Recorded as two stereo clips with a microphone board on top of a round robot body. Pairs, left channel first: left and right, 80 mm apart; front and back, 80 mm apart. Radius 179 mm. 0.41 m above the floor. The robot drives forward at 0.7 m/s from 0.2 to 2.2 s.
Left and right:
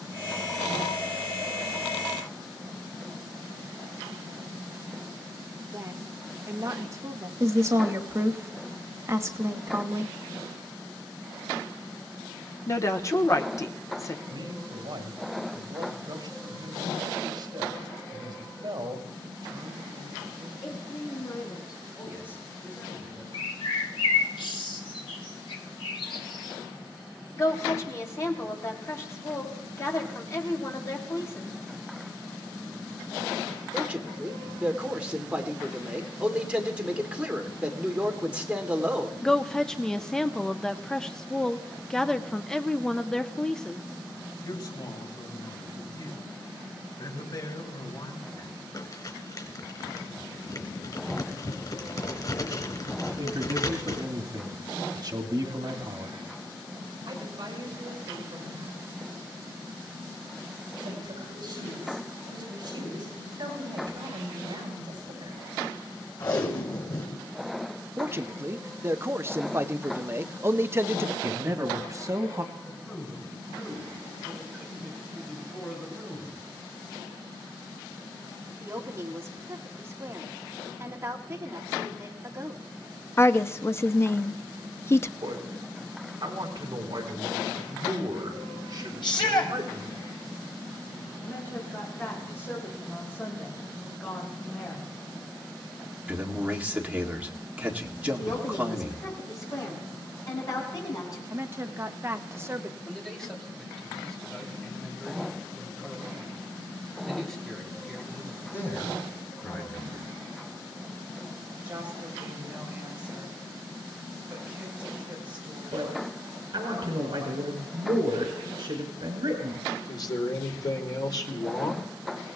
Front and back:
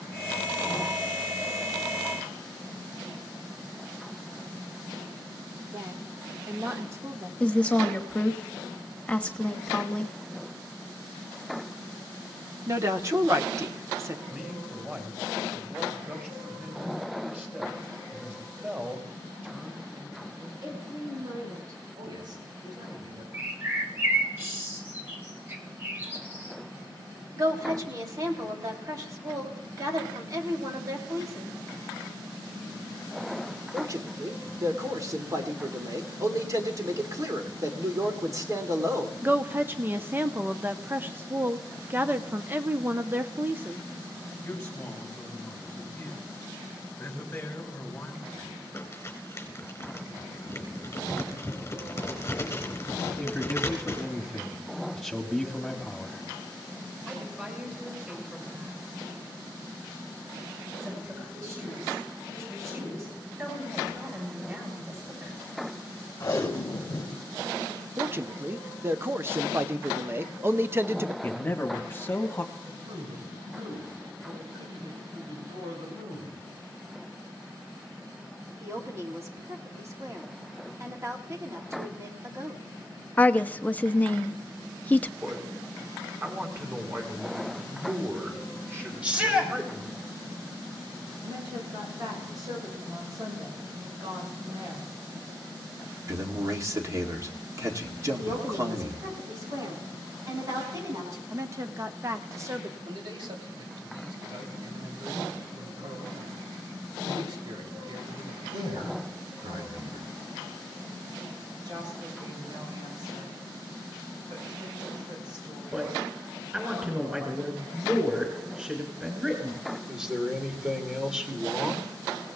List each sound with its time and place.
5.7 s a woman speaking: 135° right, 1.5 m
7.4 s a woman speaking: 65° right, 1.5 m
12.7 s a woman speaking: 135° left, 1.3 m
14.3 s a man speaking: 120° right, 4.5 m
20.6 s a woman speaking: 135° left, 9.5 m
22.0 s a man speaking: 150° left, 9 m
23.3 s a bird: 115° left, 1.6 m
27.4 s a woman speaking: 140° left, 3 m
33.7 s a man speaking: 160° right, 2 m
39.2 s a woman speaking: 165° left, 0.9 m
44.4 s a man speaking: 70° left, 5.5 m
48.7 s crumpling: 55° left, 4 m
53.0 s a man speaking: 90° right, 1.9 m
57.1 s a woman speaking: 120° right, 5 m
60.8 s a woman speaking: 125° right, 9.5 m
66.2 s tape being pulled: 45° left, 1.8 m
68.0 s a man speaking: 135° right, 0.9 m
71.2 s a man speaking: 55° right, 1.3 m
72.5 s a man speaking: 165° left, 6.5 m
78.6 s a woman speaking: 140° right, 2 m
83.2 s a woman speaking: 55° left, 0.9 m
85.2 s a man speaking: 125° right, 4 m
89.0 s a shout: 105° left, 4.5 m
91.2 s a woman speaking: 150° left, 6 m
96.1 s a man speaking: 155° right, 1.8 m
98.2 s a woman speaking: 135° left, 7.5 m
101.3 s a woman speaking: 140° right, 1.2 m
102.8 s a man speaking: 175° left, 3 m
108.5 s a man speaking: 150° left, 8 m
111.7 s a woman speaking: 160° right, 6.5 m
115.7 s a man speaking: 105° right, 4 m
119.9 s a man speaking: 100° left, 2.5 m